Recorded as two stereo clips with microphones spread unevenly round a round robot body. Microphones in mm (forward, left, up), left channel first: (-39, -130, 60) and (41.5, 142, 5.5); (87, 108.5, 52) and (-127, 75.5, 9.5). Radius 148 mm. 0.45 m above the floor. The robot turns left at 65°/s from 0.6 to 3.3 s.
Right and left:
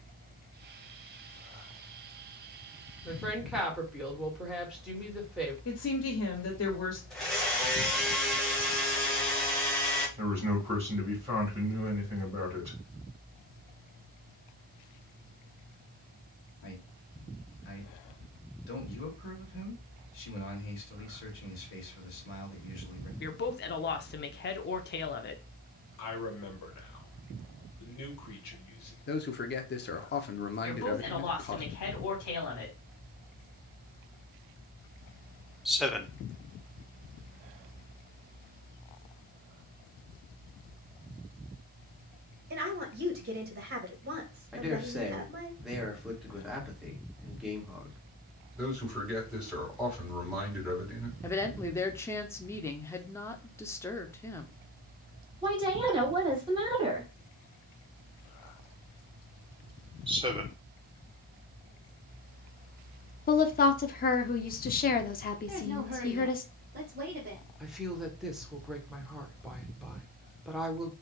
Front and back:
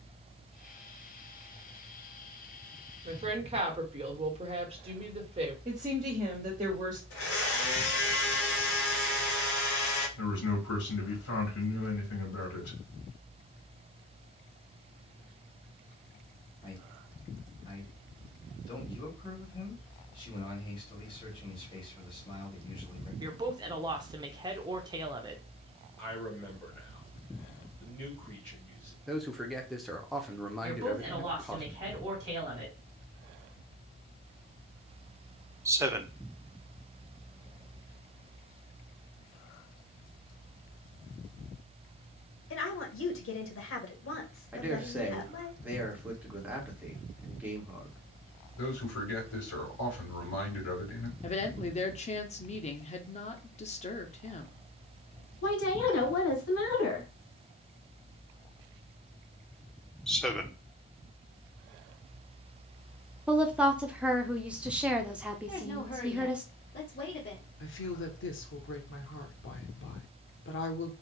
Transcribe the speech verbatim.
My friend Copperfield will perhaps do me the favor. It seemed to him that there were... There was no person to be found who knew anything about it. I... I... Don't you approve of him? She went on hastily, searching his face for the smile that usually... You're both at a loss to make head or tail of it. I remember now. The new creature using... Those who forget this are often reminded of it. You're both at a loss to make head or tail of it. Seven. And I want you to get into the habit at once. I dare say, they are afflicted with apathy and game hog. Those who forget this are often reminded of it in... Evidently, their chance meeting had not disturbed him. Why, Diana, what is the matter? Seven. Full of thoughts of her who used to share those happy There's scenes, no hurry he heard us... Let's wait a bit. I feel that this will break my heart by and by, but I will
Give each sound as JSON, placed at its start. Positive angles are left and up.
{"t": 3.0, "sound": "a woman speaking", "azimuth_deg": 165, "distance_m": 1.7}
{"t": 5.7, "sound": "a woman speaking", "azimuth_deg": -125, "distance_m": 1.6}
{"t": 7.1, "sound": "a blender", "azimuth_deg": -15, "distance_m": 1.7}
{"t": 10.2, "sound": "a man speaking", "azimuth_deg": 0, "distance_m": 3.0}
{"t": 16.6, "sound": "a man speaking", "azimuth_deg": -65, "distance_m": 2.0}
{"t": 23.2, "sound": "a woman speaking", "azimuth_deg": -145, "distance_m": 0.8}
{"t": 26.0, "sound": "a man speaking", "azimuth_deg": -80, "distance_m": 2.0}
{"t": 29.1, "sound": "a man speaking", "azimuth_deg": -110, "distance_m": 0.8}
{"t": 30.6, "sound": "a woman speaking", "azimuth_deg": -120, "distance_m": 1.7}
{"t": 35.6, "sound": "a man speaking", "azimuth_deg": 145, "distance_m": 0.8}
{"t": 42.5, "sound": "a woman speaking", "azimuth_deg": 30, "distance_m": 1.7}
{"t": 44.5, "sound": "a man speaking", "azimuth_deg": 140, "distance_m": 1.5}
{"t": 48.6, "sound": "a man speaking", "azimuth_deg": -10, "distance_m": 3.0}
{"t": 51.2, "sound": "a woman speaking", "azimuth_deg": -15, "distance_m": 0.7}
{"t": 55.4, "sound": "a woman speaking", "azimuth_deg": 5, "distance_m": 1.8}
{"t": 60.1, "sound": "a man speaking", "azimuth_deg": 110, "distance_m": 1.1}
{"t": 63.3, "sound": "a woman speaking", "azimuth_deg": -130, "distance_m": 0.7}
{"t": 65.5, "sound": "a woman speaking", "azimuth_deg": 45, "distance_m": 1.4}
{"t": 67.6, "sound": "a woman speaking", "azimuth_deg": -5, "distance_m": 1.2}